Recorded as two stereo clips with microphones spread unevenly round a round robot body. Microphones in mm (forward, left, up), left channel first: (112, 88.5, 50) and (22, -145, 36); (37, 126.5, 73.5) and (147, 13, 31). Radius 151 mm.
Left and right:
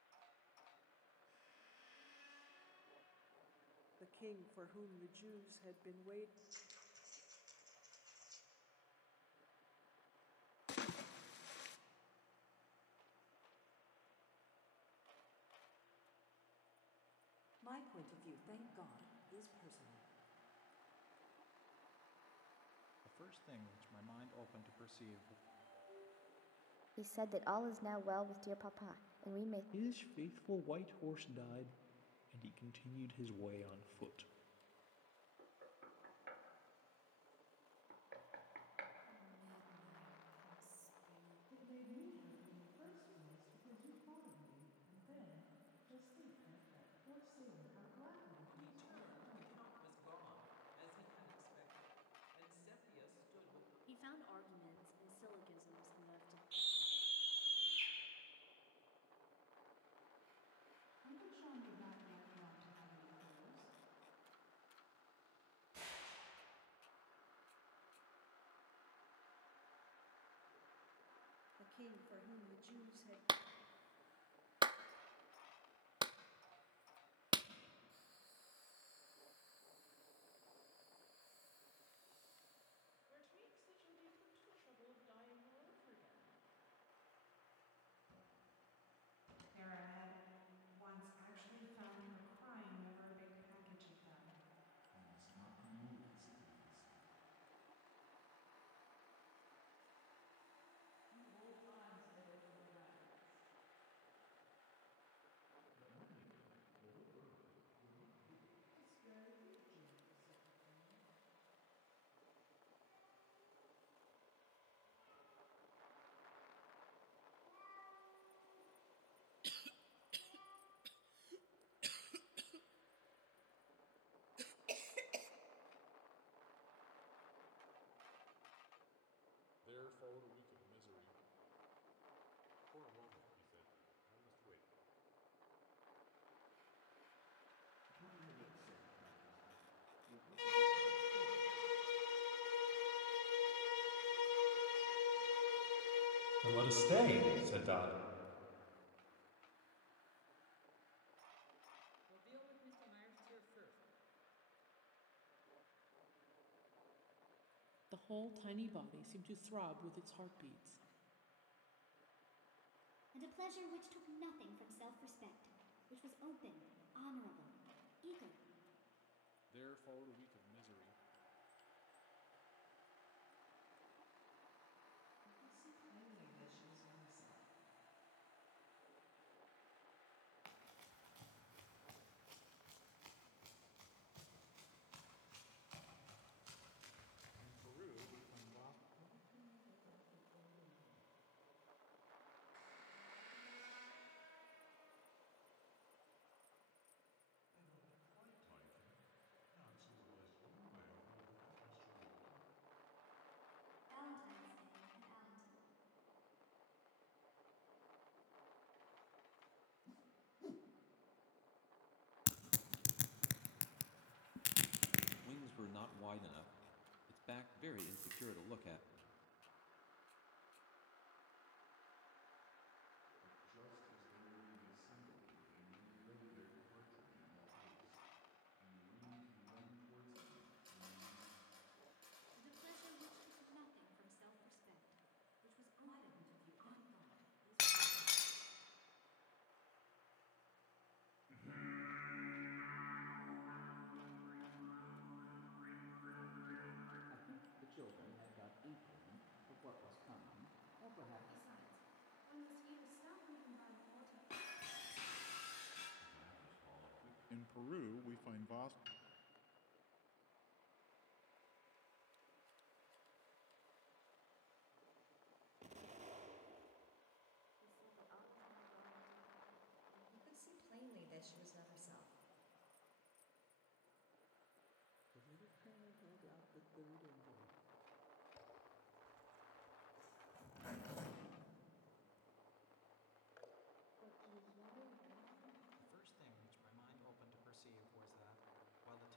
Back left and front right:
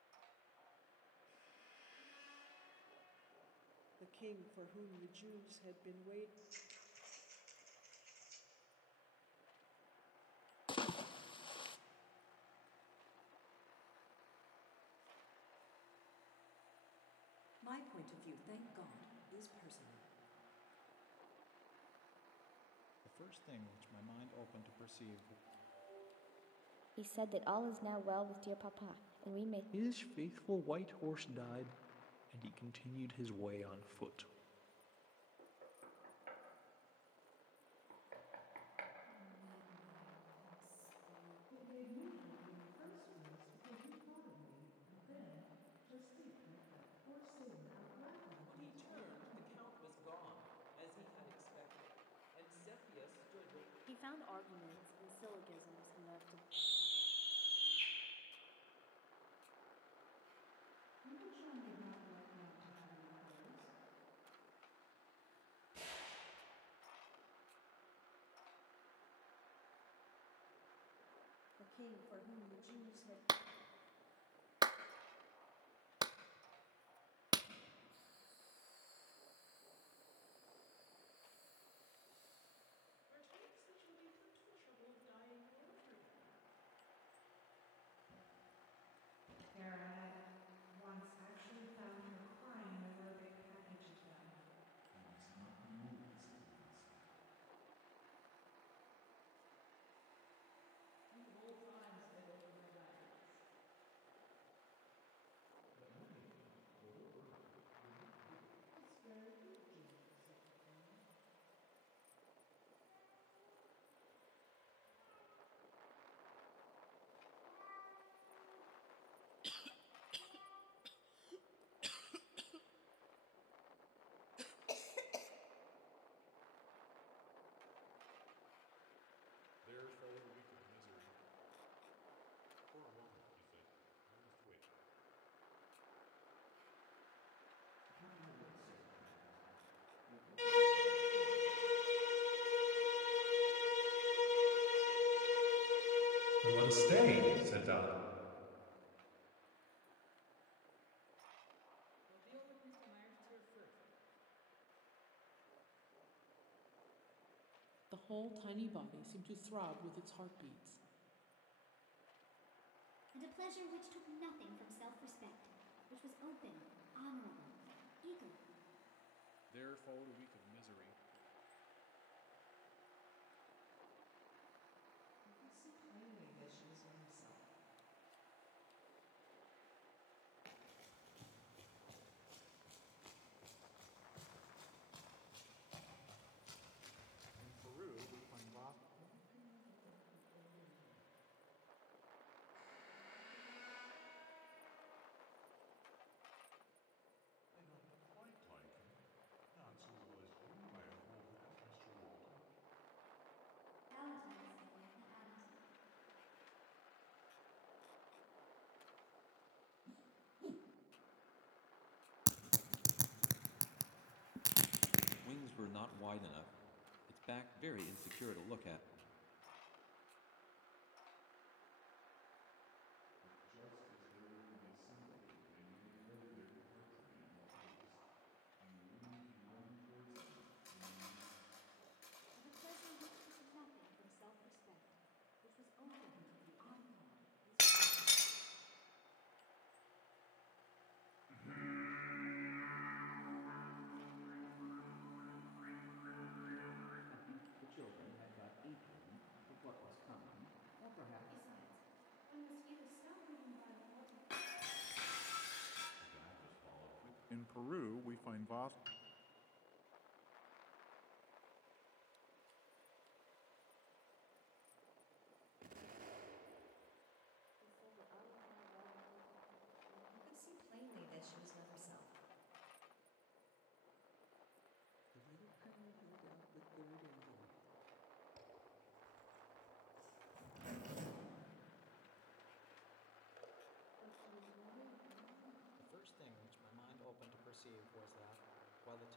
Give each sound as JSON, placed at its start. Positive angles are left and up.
{"t": 1.3, "sound": "a squeak", "azimuth_deg": 170, "distance_m": 6.5}
{"t": 4.0, "sound": "a woman speaking", "azimuth_deg": -35, "distance_m": 1.0}
{"t": 6.4, "sound": "scissors", "azimuth_deg": -35, "distance_m": 3.0}
{"t": 10.7, "sound": "a splash", "azimuth_deg": 70, "distance_m": 0.9}
{"t": 17.6, "sound": "a woman speaking", "azimuth_deg": 150, "distance_m": 1.7}
{"t": 23.1, "sound": "a man speaking", "azimuth_deg": 160, "distance_m": 0.9}
{"t": 25.4, "sound": "a ringtone", "azimuth_deg": -80, "distance_m": 4.5}
{"t": 27.0, "sound": "a woman speaking", "azimuth_deg": -40, "distance_m": 0.7}
{"t": 29.7, "sound": "a man speaking", "azimuth_deg": 25, "distance_m": 0.8}
{"t": 35.4, "sound": "knocking", "azimuth_deg": -65, "distance_m": 1.8}
{"t": 39.0, "sound": "whispering", "azimuth_deg": -105, "distance_m": 2.5}
{"t": 41.5, "sound": "a woman speaking", "azimuth_deg": 170, "distance_m": 3.5}
{"t": 48.5, "sound": "a woman speaking", "azimuth_deg": 80, "distance_m": 3.5}
{"t": 53.9, "sound": "a woman speaking", "azimuth_deg": 45, "distance_m": 1.9}
{"t": 56.5, "sound": "a scream", "azimuth_deg": -130, "distance_m": 7.0}
{"t": 61.0, "sound": "a woman speaking", "azimuth_deg": -105, "distance_m": 4.5}
{"t": 65.7, "sound": "a gunshot", "azimuth_deg": -110, "distance_m": 10.0}
{"t": 71.6, "sound": "a woman speaking", "azimuth_deg": -145, "distance_m": 1.5}
{"t": 73.3, "sound": "a clap", "azimuth_deg": -55, "distance_m": 0.5}
{"t": 77.9, "sound": "laughter", "azimuth_deg": -145, "distance_m": 7.0}
{"t": 83.1, "sound": "a woman speaking", "azimuth_deg": 160, "distance_m": 3.0}
{"t": 88.1, "sound": "a cupboard door", "azimuth_deg": -110, "distance_m": 3.0}
{"t": 89.5, "sound": "a woman speaking", "azimuth_deg": -120, "distance_m": 4.5}
{"t": 94.9, "sound": "a man speaking", "azimuth_deg": -105, "distance_m": 5.5}
{"t": 101.1, "sound": "a woman speaking", "azimuth_deg": 150, "distance_m": 5.0}
{"t": 105.8, "sound": "a man speaking", "azimuth_deg": 175, "distance_m": 6.5}
{"t": 108.7, "sound": "a woman speaking", "azimuth_deg": -160, "distance_m": 7.0}
{"t": 112.8, "sound": "a cat meowing", "azimuth_deg": -150, "distance_m": 7.0}
{"t": 119.4, "sound": "a cough", "azimuth_deg": -110, "distance_m": 0.7}
{"t": 124.7, "sound": "a cough", "azimuth_deg": -145, "distance_m": 0.8}
{"t": 129.6, "sound": "a man speaking", "azimuth_deg": -45, "distance_m": 1.9}
{"t": 132.7, "sound": "a man speaking", "azimuth_deg": -40, "distance_m": 2.0}
{"t": 137.9, "sound": "a man speaking", "azimuth_deg": -60, "distance_m": 7.5}
{"t": 140.4, "sound": "a violin", "azimuth_deg": 85, "distance_m": 1.2}
{"t": 146.4, "sound": "a man speaking", "azimuth_deg": -45, "distance_m": 4.0}
{"t": 152.1, "sound": "a man speaking", "azimuth_deg": -70, "distance_m": 2.0}
{"t": 157.9, "sound": "a woman speaking", "azimuth_deg": -60, "distance_m": 1.1}
{"t": 163.1, "sound": "a woman speaking", "azimuth_deg": -55, "distance_m": 1.9}
{"t": 169.5, "sound": "a man speaking", "azimuth_deg": 130, "distance_m": 0.9}
{"t": 175.2, "sound": "a woman speaking", "azimuth_deg": 180, "distance_m": 5.5}
{"t": 180.4, "sound": "running footsteps", "azimuth_deg": -100, "distance_m": 2.5}
{"t": 187.4, "sound": "a man speaking", "azimuth_deg": 20, "distance_m": 2.0}
{"t": 188.9, "sound": "a woman speaking", "azimuth_deg": -65, "distance_m": 3.5}
{"t": 192.5, "sound": "a squeak", "azimuth_deg": -140, "distance_m": 3.0}
{"t": 197.5, "sound": "a man speaking", "azimuth_deg": 60, "distance_m": 4.0}
{"t": 203.9, "sound": "a woman speaking", "azimuth_deg": -120, "distance_m": 6.0}
{"t": 209.9, "sound": "a whoosh", "azimuth_deg": -10, "distance_m": 1.1}
{"t": 212.3, "sound": "tearing paper", "azimuth_deg": 30, "distance_m": 0.7}
{"t": 215.2, "sound": "a man speaking", "azimuth_deg": 110, "distance_m": 1.0}
{"t": 217.8, "sound": "a splash", "azimuth_deg": -120, "distance_m": 2.0}
{"t": 223.2, "sound": "a man speaking", "azimuth_deg": -115, "distance_m": 7.5}
{"t": 230.2, "sound": "a dropped coin", "azimuth_deg": 175, "distance_m": 4.0}
{"t": 232.4, "sound": "a woman speaking", "azimuth_deg": -145, "distance_m": 1.6}
{"t": 235.8, "sound": "a woman speaking", "azimuth_deg": -85, "distance_m": 6.0}
{"t": 237.6, "sound": "breaking glass", "azimuth_deg": 85, "distance_m": 2.5}
{"t": 241.3, "sound": "singing", "azimuth_deg": 170, "distance_m": 7.5}
{"t": 247.1, "sound": "a man speaking", "azimuth_deg": 180, "distance_m": 1.8}
{"t": 251.3, "sound": "a woman speaking", "azimuth_deg": -85, "distance_m": 4.5}
{"t": 254.3, "sound": "breaking glass", "azimuth_deg": 135, "distance_m": 2.0}
{"t": 256.0, "sound": "a man speaking", "azimuth_deg": 125, "distance_m": 7.5}
{"t": 257.3, "sound": "a man speaking", "azimuth_deg": 40, "distance_m": 0.7}
{"t": 258.9, "sound": "a piano", "azimuth_deg": 20, "distance_m": 3.5}
{"t": 265.6, "sound": "an explosion", "azimuth_deg": -50, "distance_m": 0.8}
{"t": 267.6, "sound": "a woman speaking", "azimuth_deg": -105, "distance_m": 1.9}
{"t": 270.1, "sound": "a woman speaking", "azimuth_deg": -60, "distance_m": 3.0}
{"t": 275.1, "sound": "a woman speaking", "azimuth_deg": 160, "distance_m": 1.4}
{"t": 278.4, "sound": "a zipper", "azimuth_deg": -15, "distance_m": 4.0}
{"t": 284.0, "sound": "a woman speaking", "azimuth_deg": 170, "distance_m": 1.8}
{"t": 285.8, "sound": "a man speaking", "azimuth_deg": 75, "distance_m": 2.0}